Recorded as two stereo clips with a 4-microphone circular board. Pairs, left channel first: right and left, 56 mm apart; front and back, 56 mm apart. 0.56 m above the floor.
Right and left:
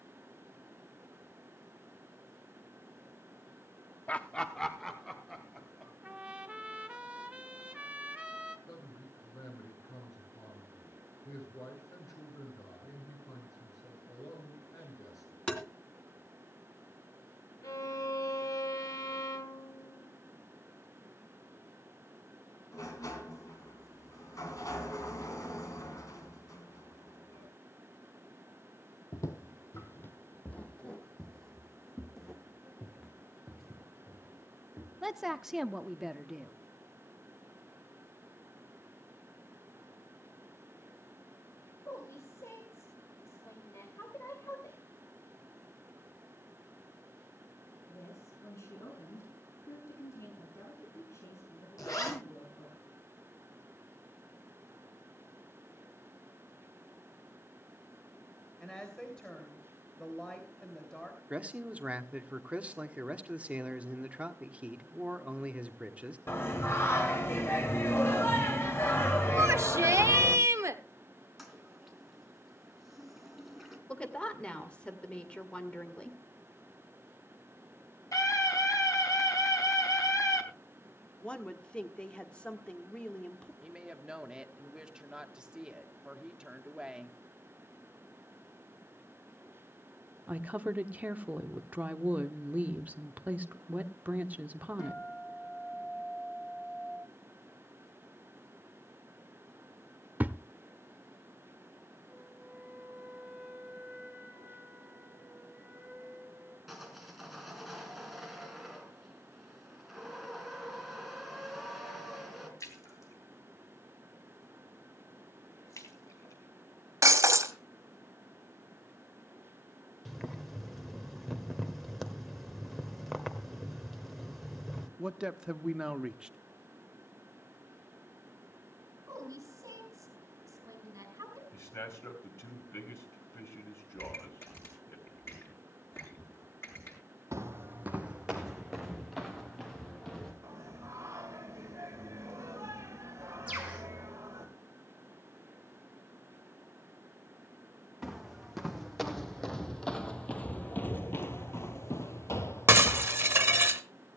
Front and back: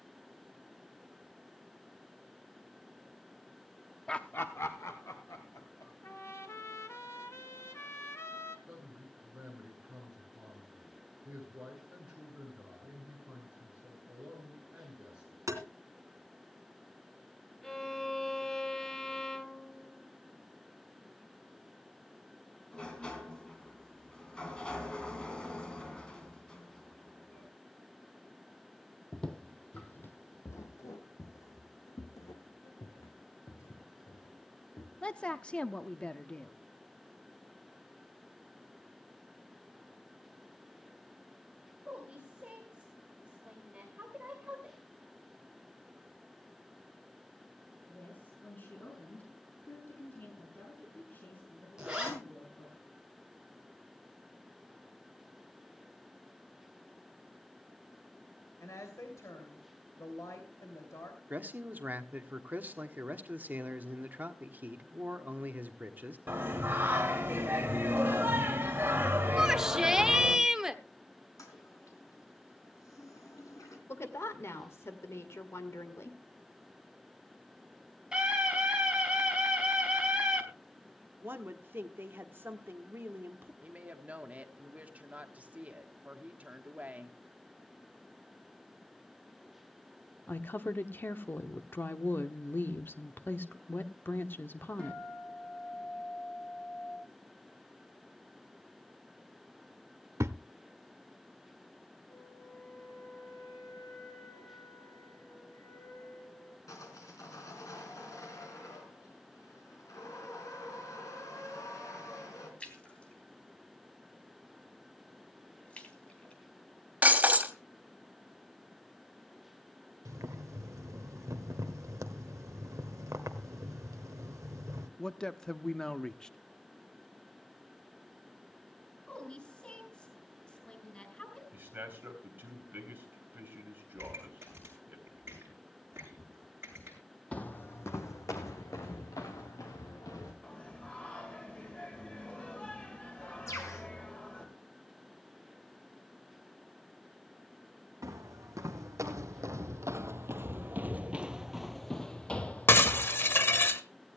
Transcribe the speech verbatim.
Suddenly, calamity comes upon him. His wife and children die, and he finds himself alone and desolate. Let's ask him what we better do. Holy saints! Exclaimed Ned. How can I help it? This, when she opened, proved to contain a delicately chased little envelope book. And as they turned, the light in the dark... Dressing was rapid, for Chris, like the rest of the sailors in the tropic heat, wore only his breeches. For shame! Look at that now, said the Major wonderingly. One would think they had something really important. He may have known it and wished her not to see it, for he turned away. I covered it carefully with dry wood and leaves and placed wet branches upon it. What depth have we now reached? Holy saints! Exclaimed Ned. How can... He snatched up the two biggest fish in his jaws.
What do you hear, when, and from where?
4.1 s laughter: 65° right, 0.6 m; by 5.9 s straight ahead, 3 m
6.0 s a trumpet: 25° left, 1.5 m
8.7 s a man speaking: 110° right, 8 m
15.5 s tapping: 160° right, 2.5 m
17.6 s a violin: 80° right, 0.8 m
22.7 s a sliding door: 70° right, 3.5 m
29.1 s footsteps: 80° right, 1.3 m; by 34.9 s 15° left, 4 m
35.0 s a woman speaking: 20° left, 0.6 m
41.9 s a woman speaking: 115° right, 3 m
47.9 s a woman speaking: 55° right, 5 m
51.8 s a zipper: 105° right, 7 m
58.6 s a woman speaking: 10° right, 3 m
61.3 s a man speaking: 145° left, 1.3 m
66.3 s singing: 130° right, 3 m
69.4 s a shout: 100° left, 1.2 m
71.4 s a toilet flushing: 5° left, 3.5 m
73.9 s a woman speaking: 20° right, 2.0 m
78.1 s a scream: 105° right, 4 m
81.2 s a woman speaking: 155° right, 1.2 m
83.6 s a woman speaking: 150° left, 1.4 m
90.3 s a woman speaking: 35° left, 1.0 m
94.8 s a guitar: 70° right, 7 m
100.2 s a thud: 150° left, 0.6 m
102.1 s a flute: 20° left, 4 m
106.7 s sawing: 5° left, 4 m
112.6 s a splash: 65° right, 3.5 m
117.0 s breaking glass: 120° left, 1.8 m
120.0 s boiling: 175° right, 1.1 m
125.0 s a man speaking: 50° left, 0.6 m
129.1 s a woman speaking: 70° left, 5 m
131.5 s a man speaking: 125° right, 3.5 m
134.0 s a pop: 130° right, 8.5 m
137.3 s footsteps: 65° left, 1.2 m; by 140.3 s 5° right, 4 m
140.4 s singing: 65° left, 3 m
143.5 s a bird: 20° left, 5.5 m
148.0 s footsteps: straight behind, 1.8 m; by 153.7 s 45° right, 1.4 m
152.7 s breaking glass: 45° left, 0.9 m